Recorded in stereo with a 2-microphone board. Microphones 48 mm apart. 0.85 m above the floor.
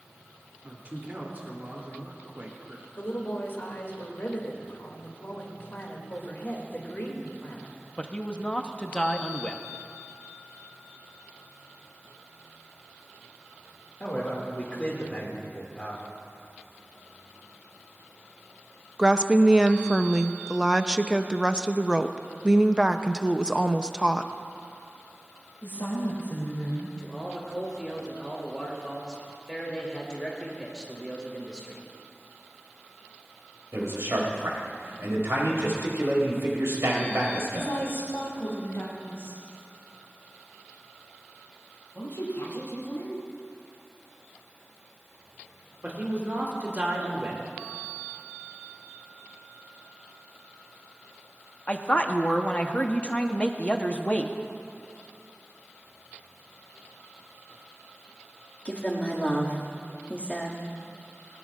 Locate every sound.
0.6 s a man speaking: 40° right (ahead or behind), 3 m
3.0 s a woman speaking: 50° left (ahead or behind), 2.5 m
8.0 s a man speaking: 25° left (ahead or behind), 0.9 m
14.0 s a man speaking: 30° left (ahead or behind), 2 m
19.0 s a woman speaking: 15° right (ahead or behind), 0.6 m
25.6 s a woman speaking: 65° left (ahead or behind), 3 m
27.0 s a man speaking: 15° left (ahead or behind), 3.5 m
33.7 s a man speaking: 65° right (ahead or behind), 5 m
37.5 s a woman speaking: 65° left (ahead or behind), 5.5 m
42.0 s a woman speaking: 45° left (ahead or behind), 6 m
45.8 s a man speaking: 40° right (ahead or behind), 3 m
51.7 s a woman speaking: 30° left (ahead or behind), 1.0 m
58.6 s a woman speaking: 30° left (ahead or behind), 2.0 m